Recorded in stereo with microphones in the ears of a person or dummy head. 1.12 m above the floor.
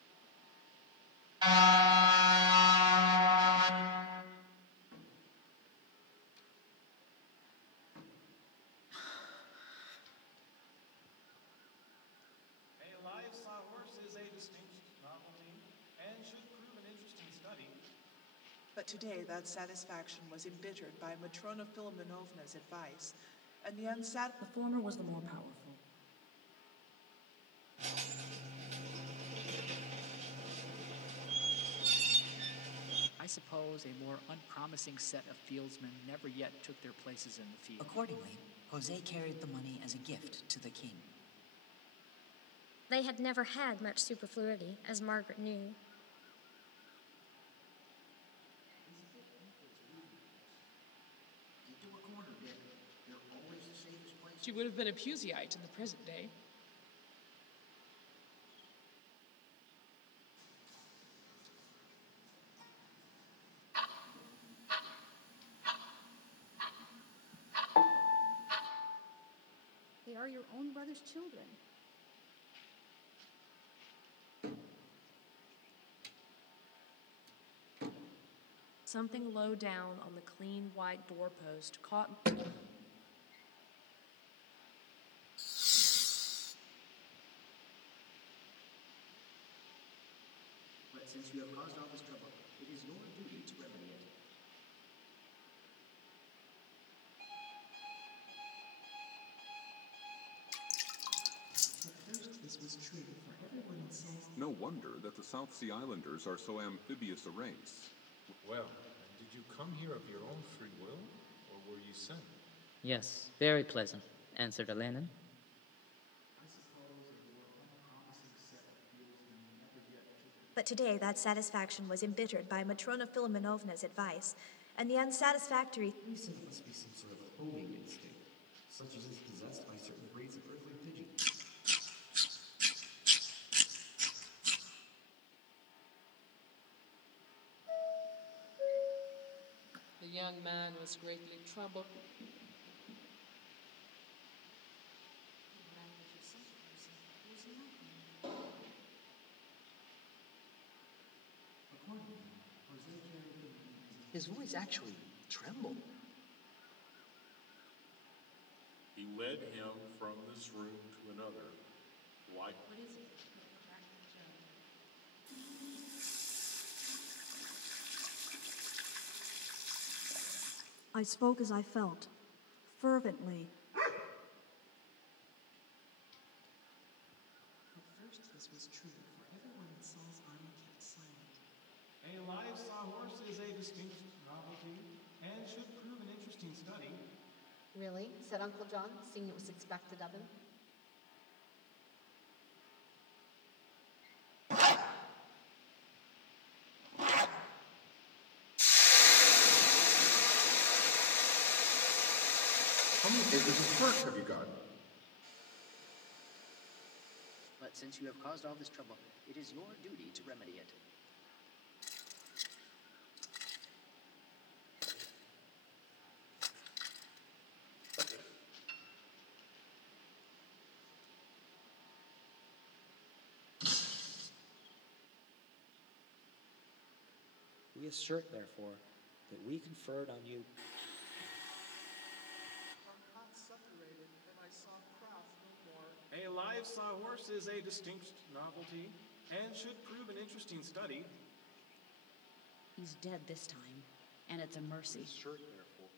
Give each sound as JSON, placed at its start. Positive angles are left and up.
{"t": 1.4, "sound": "a car horn", "side_deg": -30, "distance_m": 3.5}
{"t": 4.9, "sound": "a cupboard door", "side_deg": -70, "distance_m": 4.0}
{"t": 8.9, "sound": "breathing", "side_deg": -85, "distance_m": 6.0}
{"t": 12.8, "sound": "a man speaking", "side_deg": -60, "distance_m": 5.0}
{"t": 18.8, "sound": "a woman speaking", "side_deg": -5, "distance_m": 2.5}
{"t": 24.4, "sound": "a woman speaking", "side_deg": -60, "distance_m": 1.6}
{"t": 27.8, "sound": "a squeak", "side_deg": -45, "distance_m": 1.1}
{"t": 33.2, "sound": "a man speaking", "side_deg": 75, "distance_m": 0.9}
{"t": 37.8, "sound": "a man speaking", "side_deg": 70, "distance_m": 2.0}
{"t": 42.9, "sound": "a woman speaking", "side_deg": 55, "distance_m": 0.6}
{"t": 48.8, "sound": "a man speaking", "side_deg": -70, "distance_m": 9.5}
{"t": 51.6, "sound": "a man speaking", "side_deg": -80, "distance_m": 7.5}
{"t": 54.4, "sound": "a woman speaking", "side_deg": 35, "distance_m": 1.4}
{"t": 60.4, "sound": "whispering", "side_deg": -70, "distance_m": 5.5}
{"t": 63.7, "sound": "ticking", "side_deg": -45, "distance_m": 1.7}
{"t": 67.8, "sound": "a piano", "side_deg": 50, "distance_m": 0.9}
{"t": 70.1, "sound": "a woman speaking", "side_deg": -20, "distance_m": 0.6}
{"t": 74.4, "sound": "a cupboard door", "side_deg": -60, "distance_m": 1.7}
{"t": 78.9, "sound": "a woman speaking", "side_deg": 70, "distance_m": 1.0}
{"t": 82.2, "sound": "a thud", "side_deg": -45, "distance_m": 1.3}
{"t": 85.4, "sound": "laughter", "side_deg": 60, "distance_m": 0.7}
{"t": 90.9, "sound": "a man speaking", "side_deg": -40, "distance_m": 9.5}
{"t": 97.2, "sound": "an alarm clock", "side_deg": -55, "distance_m": 9.5}
{"t": 100.5, "sound": "dripping", "side_deg": 75, "distance_m": 1.0}
{"t": 101.8, "sound": "a woman speaking", "side_deg": -80, "distance_m": 6.0}
{"t": 104.4, "sound": "a man speaking", "side_deg": 15, "distance_m": 0.7}
{"t": 108.4, "sound": "a man speaking", "side_deg": -35, "distance_m": 4.5}
{"t": 112.8, "sound": "a man speaking", "side_deg": 10, "distance_m": 0.6}
{"t": 116.4, "sound": "a man speaking", "side_deg": -85, "distance_m": 6.5}
{"t": 120.6, "sound": "a woman speaking", "side_deg": 65, "distance_m": 1.0}
{"t": 126.0, "sound": "a man speaking", "side_deg": -40, "distance_m": 5.5}
{"t": 131.2, "sound": "chewing", "side_deg": -40, "distance_m": 1.5}
{"t": 137.7, "sound": "a chime", "side_deg": -20, "distance_m": 2.5}
{"t": 140.0, "sound": "a woman speaking", "side_deg": -35, "distance_m": 1.3}
{"t": 141.9, "sound": "knocking", "side_deg": -40, "distance_m": 7.5}
{"t": 145.5, "sound": "a woman speaking", "side_deg": -80, "distance_m": 5.5}
{"t": 148.2, "sound": "an explosion", "side_deg": -35, "distance_m": 3.0}
{"t": 151.7, "sound": "a man speaking", "side_deg": -85, "distance_m": 7.5}
{"t": 154.1, "sound": "a man speaking", "side_deg": 5, "distance_m": 3.0}
{"t": 159.0, "sound": "a man speaking", "side_deg": -65, "distance_m": 3.0}
{"t": 162.7, "sound": "a woman speaking", "side_deg": -75, "distance_m": 7.5}
{"t": 165.3, "sound": "a running tap", "side_deg": -55, "distance_m": 3.0}
{"t": 170.9, "sound": "a woman speaking", "side_deg": 75, "distance_m": 0.7}
{"t": 173.7, "sound": "a dog barking", "side_deg": -70, "distance_m": 2.0}
{"t": 177.7, "sound": "a woman speaking", "side_deg": -75, "distance_m": 8.0}
{"t": 182.0, "sound": "a man speaking", "side_deg": -70, "distance_m": 6.5}
{"t": 187.7, "sound": "a woman speaking", "side_deg": -25, "distance_m": 4.5}
{"t": 194.5, "sound": "a zipper", "side_deg": -50, "distance_m": 1.6}
{"t": 198.6, "sound": "frying", "side_deg": 10, "distance_m": 1.2}
{"t": 203.0, "sound": "a man speaking", "side_deg": -70, "distance_m": 3.0}
{"t": 205.2, "sound": "a hair dryer", "side_deg": -55, "distance_m": 8.5}
{"t": 207.6, "sound": "a man speaking", "side_deg": -5, "distance_m": 1.9}
{"t": 211.8, "sound": "keys jangling", "side_deg": 10, "distance_m": 3.0}
{"t": 218.7, "sound": "a piano", "side_deg": -35, "distance_m": 6.5}
{"t": 223.6, "sound": "breaking glass", "side_deg": -35, "distance_m": 4.5}
{"t": 227.8, "sound": "a man speaking", "side_deg": -35, "distance_m": 0.8}
{"t": 230.6, "sound": "a blender", "side_deg": -15, "distance_m": 3.5}
{"t": 232.8, "sound": "a woman speaking", "side_deg": -65, "distance_m": 3.5}
{"t": 236.1, "sound": "a man speaking", "side_deg": -70, "distance_m": 1.9}
{"t": 242.8, "sound": "a woman speaking", "side_deg": 40, "distance_m": 0.9}
{"t": 244.9, "sound": "a man speaking", "side_deg": 5, "distance_m": 3.0}